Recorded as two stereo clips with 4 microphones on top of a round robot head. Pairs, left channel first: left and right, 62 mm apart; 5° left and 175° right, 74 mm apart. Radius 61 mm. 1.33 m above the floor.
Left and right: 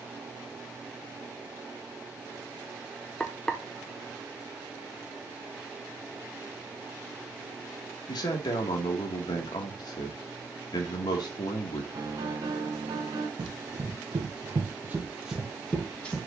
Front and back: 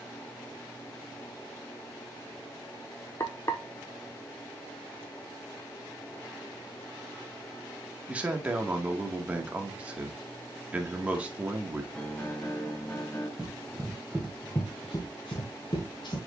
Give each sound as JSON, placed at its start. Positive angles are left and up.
{"t": 3.2, "sound": "frying", "azimuth_deg": 20, "distance_m": 1.0}
{"t": 8.1, "sound": "a man speaking", "azimuth_deg": 110, "distance_m": 1.9}
{"t": 11.9, "sound": "a piano", "azimuth_deg": -70, "distance_m": 3.0}
{"t": 13.4, "sound": "running footsteps", "azimuth_deg": -95, "distance_m": 2.5}